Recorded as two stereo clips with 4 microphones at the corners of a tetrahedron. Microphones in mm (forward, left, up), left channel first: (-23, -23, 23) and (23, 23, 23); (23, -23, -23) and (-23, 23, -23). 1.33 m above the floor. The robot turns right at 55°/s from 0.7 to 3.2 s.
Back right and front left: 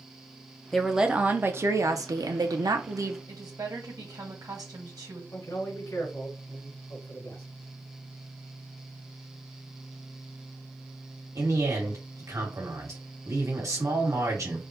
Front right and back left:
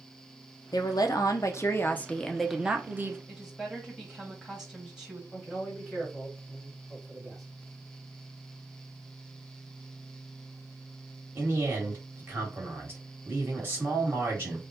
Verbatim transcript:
They were led on by curiosity, and they did not believe. It is better to become accustomed to. One can only be careful and hope for the best. In the end, he compromised, leaving a small margin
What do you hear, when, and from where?
0.7 s a woman speaking: 50° right, 0.6 m; by 3.2 s 85° left, 0.6 m
3.3 s a woman speaking: 55° left, 1.6 m
5.3 s a man speaking: 135° right, 1.7 m
11.3 s a man speaking: 80° left, 1.7 m